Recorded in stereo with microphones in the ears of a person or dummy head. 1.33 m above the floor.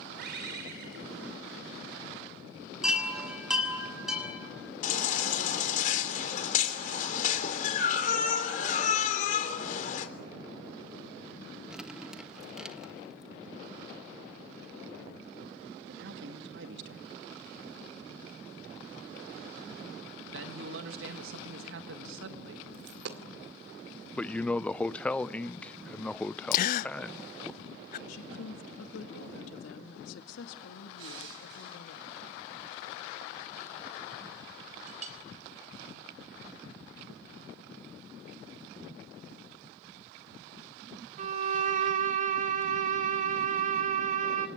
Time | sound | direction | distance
0.2 | a bird | 65° right (ahead or behind) | 5.5 m
2.8 | a chime | centre (ahead or behind) | 6.5 m
4.8 | a baby crying | 50° left (ahead or behind) | 3.5 m
11.7 | dripping | 5° right (ahead or behind) | 1.7 m
15.9 | a man speaking | 75° right (ahead or behind) | 2.0 m
20.3 | a man speaking | 80° right | 1.3 m
22.7 | a dropped coin | 65° right (ahead or behind) | 2 m
24.2 | a man speaking | 10° left (ahead or behind) | 0.6 m
26.5 | a gasp | 50° left (ahead or behind) | 0.5 m
28.1 | a woman speaking | 80° left | 2 m
31.0 | crushing | 85° right | 5.5 m
34.9 | a clink | 45° right (ahead or behind) | 5 m
41.2 | a violin | 45° right (ahead or behind) | 1.3 m